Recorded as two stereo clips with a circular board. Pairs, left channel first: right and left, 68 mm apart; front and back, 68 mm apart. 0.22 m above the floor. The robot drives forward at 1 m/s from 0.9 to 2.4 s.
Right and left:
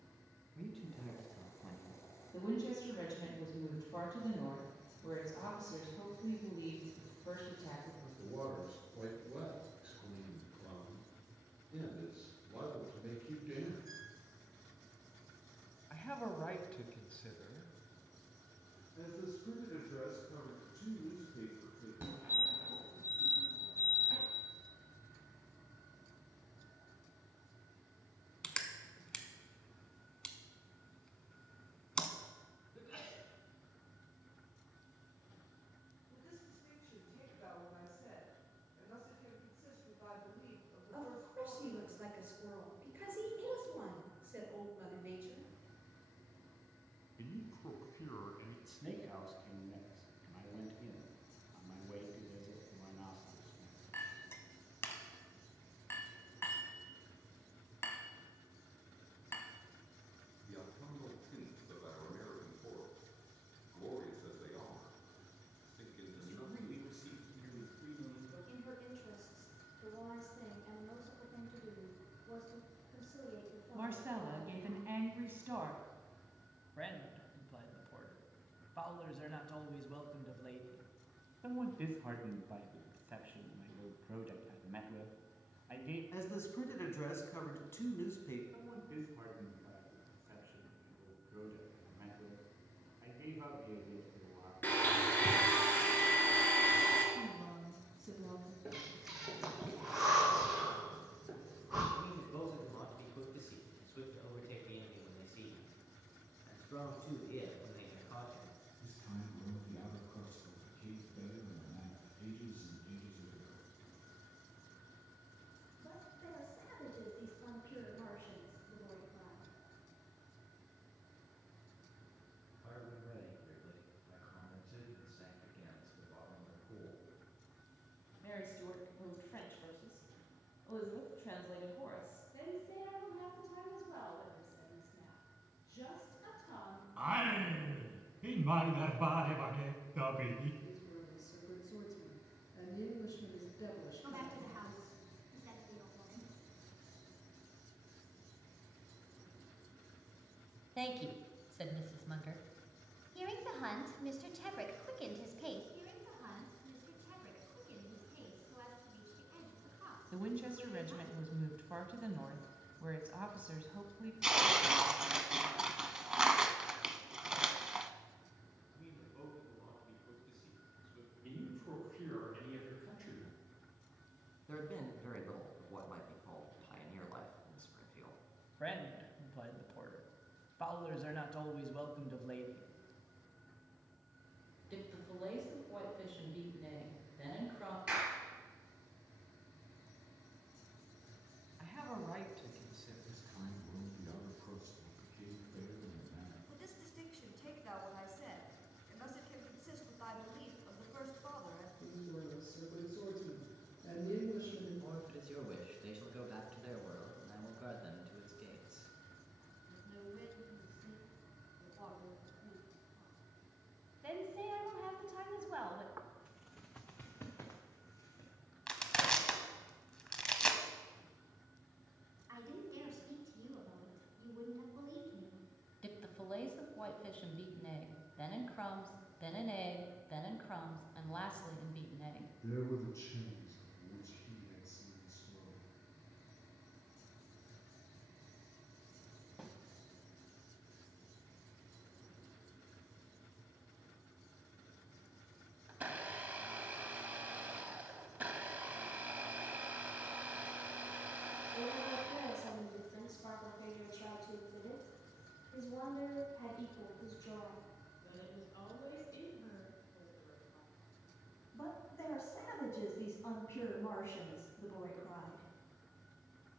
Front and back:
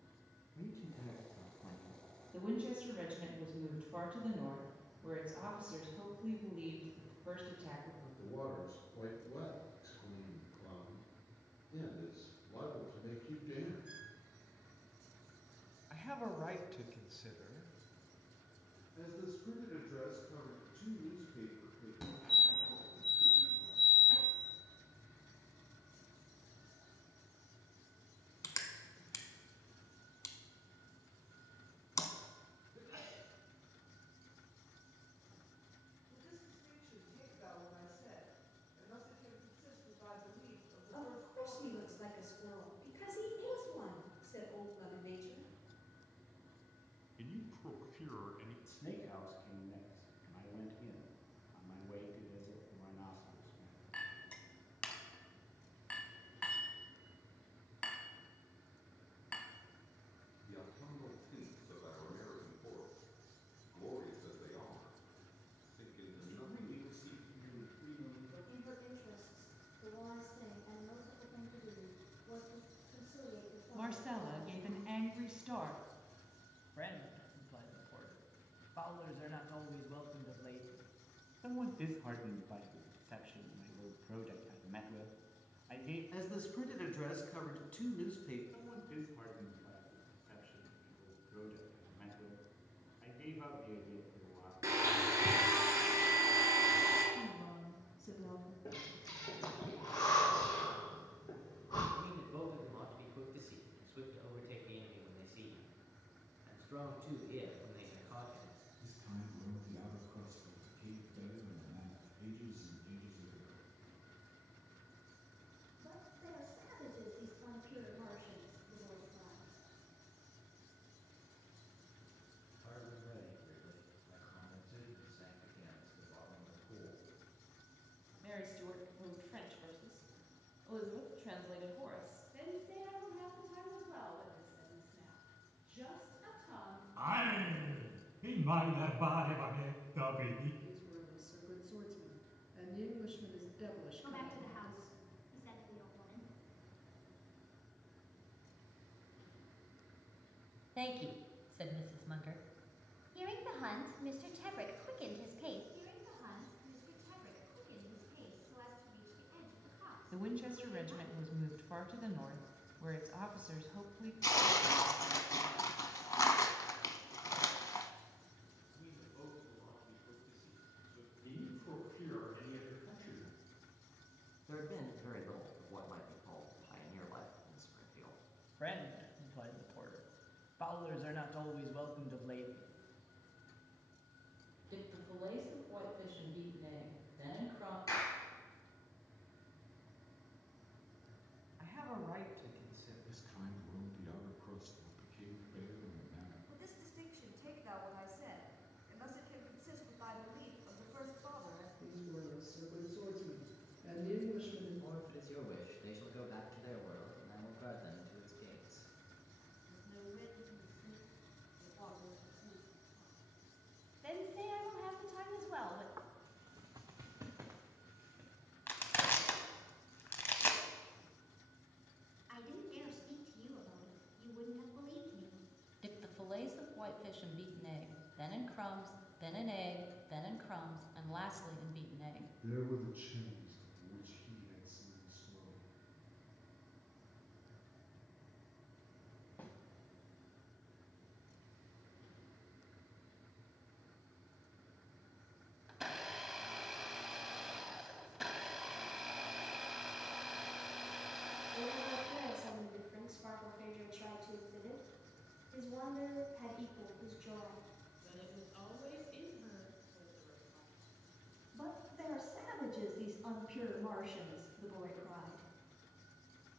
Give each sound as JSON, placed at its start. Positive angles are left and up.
{"t": 0.6, "sound": "a man speaking", "azimuth_deg": -5, "distance_m": 1.9}
{"t": 2.3, "sound": "a woman speaking", "azimuth_deg": -105, "distance_m": 4.5}
{"t": 8.0, "sound": "a man speaking", "azimuth_deg": 15, "distance_m": 4.0}
{"t": 13.8, "sound": "a squeak", "azimuth_deg": 105, "distance_m": 0.7}
{"t": 15.9, "sound": "a man speaking", "azimuth_deg": -95, "distance_m": 1.0}
{"t": 18.9, "sound": "a man speaking", "azimuth_deg": -55, "distance_m": 3.0}
{"t": 22.0, "sound": "a fire alarm", "azimuth_deg": 85, "distance_m": 2.5}
{"t": 28.4, "sound": "crushing", "azimuth_deg": -15, "distance_m": 1.0}
{"t": 32.8, "sound": "a sneeze", "azimuth_deg": -160, "distance_m": 2.0}
{"t": 36.1, "sound": "a woman speaking", "azimuth_deg": -50, "distance_m": 4.5}
{"t": 40.9, "sound": "a woman speaking", "azimuth_deg": 25, "distance_m": 3.5}
{"t": 47.2, "sound": "a man speaking", "azimuth_deg": -95, "distance_m": 1.4}
{"t": 48.7, "sound": "a man speaking", "azimuth_deg": 5, "distance_m": 2.0}
{"t": 53.9, "sound": "a clink", "azimuth_deg": -60, "distance_m": 0.9}
{"t": 60.5, "sound": "a man speaking", "azimuth_deg": -20, "distance_m": 2.5}
{"t": 66.1, "sound": "a man speaking", "azimuth_deg": 5, "distance_m": 3.5}
{"t": 68.5, "sound": "a woman speaking", "azimuth_deg": -5, "distance_m": 5.0}
{"t": 73.7, "sound": "a woman speaking", "azimuth_deg": 115, "distance_m": 1.3}
{"t": 76.8, "sound": "a man speaking", "azimuth_deg": -15, "distance_m": 1.2}
{"t": 81.4, "sound": "a man speaking", "azimuth_deg": 120, "distance_m": 1.1}
{"t": 86.1, "sound": "a man speaking", "azimuth_deg": -60, "distance_m": 1.4}
{"t": 88.5, "sound": "a man speaking", "azimuth_deg": 65, "distance_m": 1.9}
{"t": 94.6, "sound": "a blender", "azimuth_deg": -150, "distance_m": 1.6}
{"t": 97.2, "sound": "a woman speaking", "azimuth_deg": 10, "distance_m": 2.0}
{"t": 98.7, "sound": "breathing", "azimuth_deg": 5, "distance_m": 2.5}
{"t": 101.9, "sound": "a man speaking", "azimuth_deg": -135, "distance_m": 2.5}
{"t": 108.8, "sound": "a man speaking", "azimuth_deg": -155, "distance_m": 5.0}
{"t": 115.8, "sound": "a woman speaking", "azimuth_deg": -145, "distance_m": 3.5}
{"t": 122.6, "sound": "a man speaking", "azimuth_deg": -15, "distance_m": 2.5}
{"t": 128.2, "sound": "a woman speaking", "azimuth_deg": -110, "distance_m": 1.2}
{"t": 132.3, "sound": "a woman speaking", "azimuth_deg": -110, "distance_m": 3.5}
{"t": 137.0, "sound": "singing", "azimuth_deg": 160, "distance_m": 1.1}
{"t": 140.6, "sound": "a woman speaking", "azimuth_deg": -100, "distance_m": 2.5}
{"t": 144.0, "sound": "a woman speaking", "azimuth_deg": 40, "distance_m": 2.0}
{"t": 150.8, "sound": "a woman speaking", "azimuth_deg": 165, "distance_m": 0.9}
{"t": 153.2, "sound": "a woman speaking", "azimuth_deg": -170, "distance_m": 1.0}
{"t": 155.7, "sound": "a woman speaking", "azimuth_deg": 145, "distance_m": 2.5}
{"t": 160.1, "sound": "a woman speaking", "azimuth_deg": 135, "distance_m": 1.1}
{"t": 164.2, "sound": "tearing paper", "azimuth_deg": 10, "distance_m": 0.6}
{"t": 168.7, "sound": "a man speaking", "azimuth_deg": -10, "distance_m": 2.5}
{"t": 171.2, "sound": "a man speaking", "azimuth_deg": 5, "distance_m": 4.5}
{"t": 174.5, "sound": "a man speaking", "azimuth_deg": -25, "distance_m": 1.6}
{"t": 178.6, "sound": "a man speaking", "azimuth_deg": -30, "distance_m": 1.1}
{"t": 184.7, "sound": "a woman speaking", "azimuth_deg": 175, "distance_m": 4.0}
{"t": 187.9, "sound": "a clap", "azimuth_deg": 20, "distance_m": 3.5}
{"t": 191.6, "sound": "a man speaking", "azimuth_deg": 170, "distance_m": 1.3}
{"t": 193.1, "sound": "a man speaking", "azimuth_deg": 95, "distance_m": 1.6}
{"t": 196.5, "sound": "a woman speaking", "azimuth_deg": -175, "distance_m": 1.6}
{"t": 201.8, "sound": "a woman speaking", "azimuth_deg": -105, "distance_m": 4.0}
{"t": 204.8, "sound": "a man speaking", "azimuth_deg": 15, "distance_m": 2.0}
{"t": 209.7, "sound": "a man speaking", "azimuth_deg": 30, "distance_m": 2.0}
{"t": 214.0, "sound": "a woman speaking", "azimuth_deg": 130, "distance_m": 1.1}
{"t": 216.0, "sound": "footsteps", "azimuth_deg": 145, "distance_m": 1.1}
{"t": 218.7, "sound": "crushing", "azimuth_deg": -20, "distance_m": 0.9}
{"t": 222.3, "sound": "a woman speaking", "azimuth_deg": 105, "distance_m": 1.7}
{"t": 225.8, "sound": "a woman speaking", "azimuth_deg": -100, "distance_m": 1.0}
{"t": 232.4, "sound": "a man speaking", "azimuth_deg": -125, "distance_m": 2.5}
{"t": 239.4, "sound": "a snare drum", "azimuth_deg": 10, "distance_m": 1.0}
{"t": 245.7, "sound": "a blender", "azimuth_deg": 100, "distance_m": 0.7}
{"t": 251.5, "sound": "a woman speaking", "azimuth_deg": -100, "distance_m": 3.5}
{"t": 258.0, "sound": "a woman speaking", "azimuth_deg": -75, "distance_m": 2.0}
{"t": 261.5, "sound": "a woman speaking", "azimuth_deg": -100, "distance_m": 2.0}